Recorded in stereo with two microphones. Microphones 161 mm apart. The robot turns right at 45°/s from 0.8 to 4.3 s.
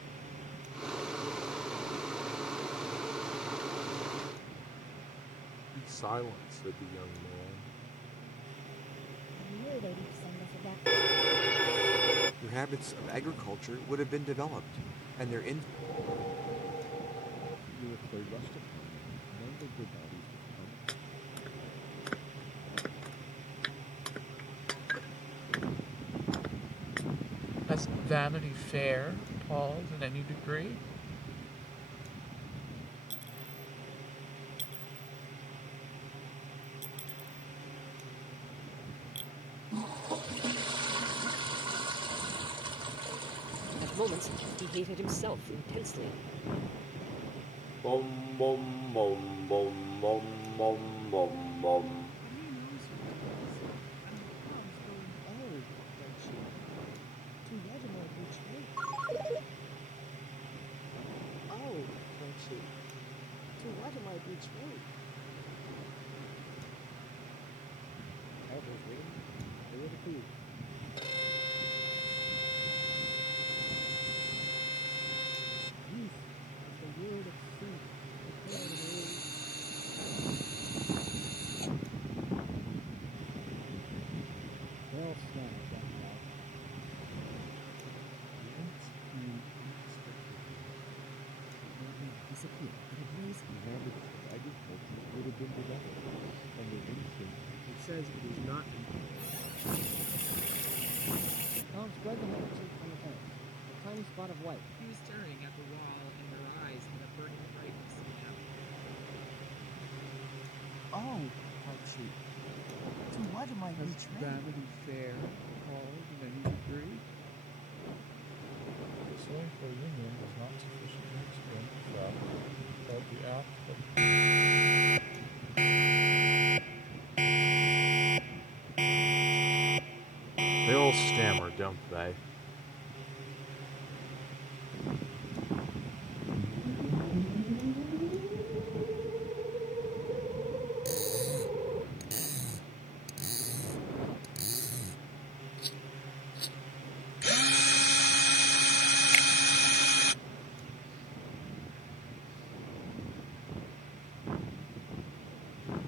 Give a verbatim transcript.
"Be silent," said the young man. I knew they'd send us back. Their habits of agriculture would have been developed, and their in. You were third rustic. None of the good bodies would come. Has Vanity Fair palled in any degree? At moments, he hated himself intensely. Bum bum bum bum bum bum bum bum. It says it is not. Tom spread the handkerchief on the fence. A tiny spot of white. He was staring at the wall, and her eyes had a burning brightness in them. Oh, cried she. To what am I betrayed? Has Vanity Fair called in any degree? The Soulful Union was not sufficiently experienced that without the act of. They all stammer, don't they?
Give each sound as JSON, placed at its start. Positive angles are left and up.
{"t": 5.8, "sound": "a man speaking", "side_deg": 25}
{"t": 9.3, "sound": "a woman speaking", "side_deg": 55}
{"t": 10.9, "sound": "a violin", "side_deg": 10}
{"t": 12.4, "sound": "a man speaking", "side_deg": 0}
{"t": 15.7, "sound": "a whoosh", "side_deg": 50}
{"t": 17.7, "sound": "a man speaking", "side_deg": 30}
{"t": 20.9, "sound": "chopping", "side_deg": 5}
{"t": 27.7, "sound": "a woman speaking", "side_deg": 5}
{"t": 33.1, "sound": "a clink", "side_deg": -50}
{"t": 39.7, "sound": "a toilet flushing", "side_deg": -30}
{"t": 43.8, "sound": "a man speaking", "side_deg": -40}
{"t": 47.8, "sound": "singing", "side_deg": 15}
{"t": 52.2, "sound": "a woman speaking", "side_deg": 65}
{"t": 55.2, "sound": "a woman speaking", "side_deg": 45}
{"t": 58.8, "sound": "a ringtone", "side_deg": -5}
{"t": 61.5, "sound": "a woman speaking", "side_deg": 30}
{"t": 68.5, "sound": "a man speaking", "side_deg": 75}
{"t": 71.0, "sound": "a violin", "side_deg": 30}
{"t": 75.8, "sound": "a man speaking", "side_deg": 55}
{"t": 78.5, "sound": "a drill", "side_deg": 75}
{"t": 84.9, "sound": "a man speaking", "side_deg": -60}
{"t": 88.4, "sound": "a man speaking", "side_deg": -60}
{"t": 91.6, "sound": "a woman speaking", "side_deg": -80}
{"t": 93.5, "sound": "a man speaking", "side_deg": 65}
{"t": 97.7, "sound": "a man speaking", "side_deg": -20}
{"t": 99.0, "sound": "a running tap", "side_deg": 65}
{"t": 101.7, "sound": "a man speaking", "side_deg": -25}
{"t": 104.8, "sound": "a woman speaking", "side_deg": 75}
{"t": 110.9, "sound": "a woman speaking", "side_deg": 15}
{"t": 113.8, "sound": "a woman speaking", "side_deg": -70}
{"t": 116.5, "sound": "a cupboard door", "side_deg": -65}
{"t": 119.0, "sound": "a man speaking", "side_deg": -60}
{"t": 124.0, "sound": "a siren", "side_deg": -50}
{"t": 130.7, "sound": "a man speaking", "side_deg": 5}
{"t": 136.4, "sound": "a whoosh", "side_deg": -45}
{"t": 140.8, "sound": "cutlery clinking", "side_deg": -85}
{"t": 145.6, "sound": "a rattle", "side_deg": 85}
{"t": 147.2, "sound": "a drill", "side_deg": 80}
{"t": 149.1, "sound": "a finger snap", "side_deg": 50}